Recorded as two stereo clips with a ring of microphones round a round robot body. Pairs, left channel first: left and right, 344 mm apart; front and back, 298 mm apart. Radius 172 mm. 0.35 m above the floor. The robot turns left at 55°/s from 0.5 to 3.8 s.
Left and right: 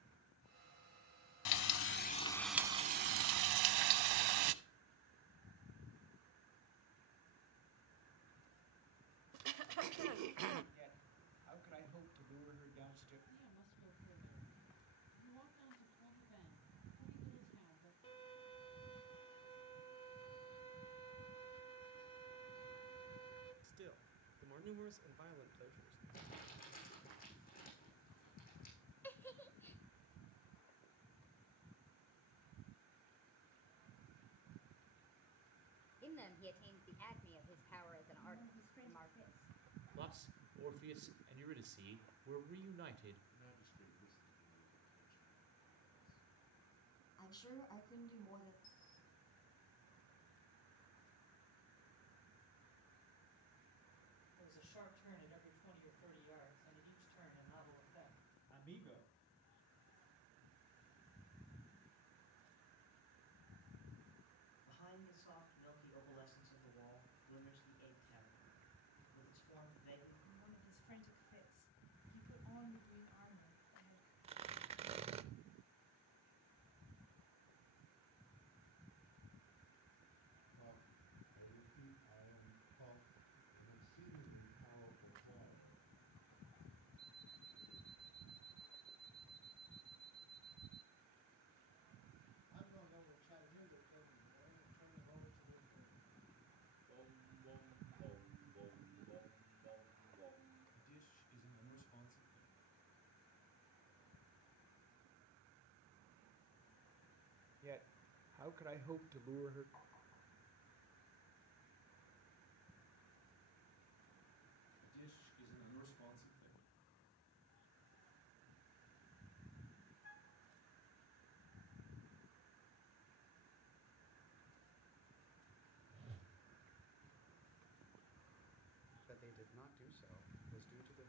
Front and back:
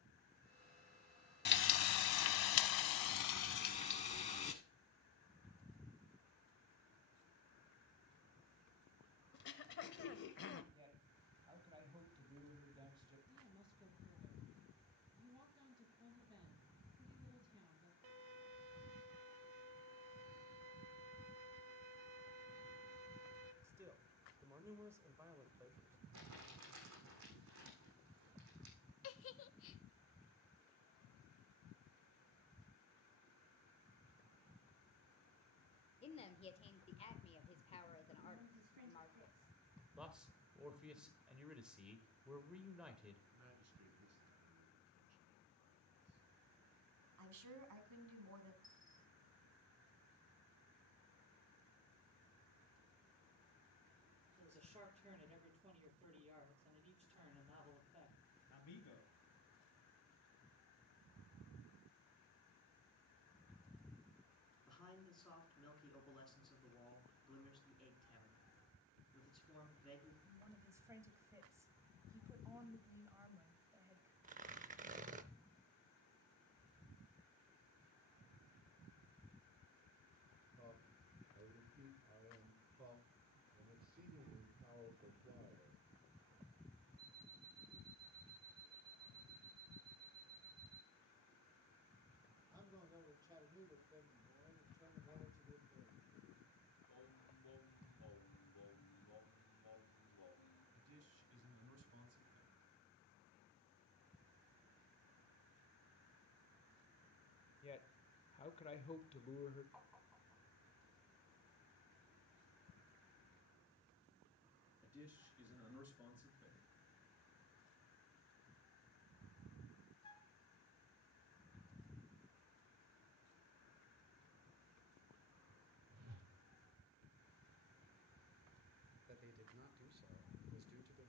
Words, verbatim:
And how could I hope to lure her down such a... I must go further. You walk down to Former Bank, funny little town where... Still, the more numerous and violent pleasures... In them, he attains the acme of his power as an artist. Thus, Orpheus and Eurydice were reunited. Magistrate, listen to me with attention. I'm sure I couldn't do more than... There's a sharp turn at every twenty or thirty yards, and at each turn a novel effect. Amigo. Behind the soft, milky opalescence of the wall glimmers the egg tabernacle, with its form vaguely... In one of his frantic fits, he put on the green armor that had... Uh, I repeat, I am Puff, an exceedingly powerful flyer. I'm going over to Chattanooga, curtain boy, and turn the horse of this bird. Bum, bum, bum, bum, bum, bum, bum. The dish is an unresponsive thing. Yet, how could I hope to lure her... A dish is an unresponsive thing. That they did not do so was due to the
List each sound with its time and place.
1.4 s frying: 60° left, 0.7 m; by 4.5 s 70° right, 0.7 m
9.3 s throat clearing: 55° right, 0.5 m
10.7 s a man speaking: 105° right, 1.9 m
13.3 s a woman speaking: 105° left, 7 m
18.0 s a violin: 165° left, 0.9 m
23.6 s a man speaking: 105° right, 0.9 m
26.1 s crumpling: 155° left, 6.5 m
29.0 s a giggle: 10° left, 0.6 m
36.0 s a woman speaking: 15° left, 0.8 m
38.2 s a woman speaking: 175° left, 5 m
40.0 s a man speaking: 95° right, 1.5 m
43.3 s a man speaking: 155° left, 4.5 m
47.2 s a woman speaking: 170° left, 2.5 m
48.6 s a dropped coin: 115° left, 8.5 m
54.4 s a man speaking: 115° left, 9 m
58.5 s a man speaking: 5° left, 3 m
64.7 s a man speaking: 90° left, 5 m
70.2 s a woman speaking: 100° left, 2 m
74.2 s tearing paper: 145° right, 0.6 m
80.6 s a man speaking: 125° left, 9 m
87.0 s an alarm clock: 120° right, 1.9 m
92.5 s a man speaking: 105° left, 6.5 m
96.9 s singing: 25° right, 2 m
100.8 s a man speaking: 155° left, 2.5 m
107.6 s a man speaking: 25° right, 0.8 m
109.7 s tapping: 90° left, 1.9 m
114.8 s a man speaking: 95° left, 5.5 m
120.0 s a flute: 60° left, 1.4 m
125.9 s a whoosh: 160° right, 0.9 m
129.1 s a man speaking: 170° left, 1.4 m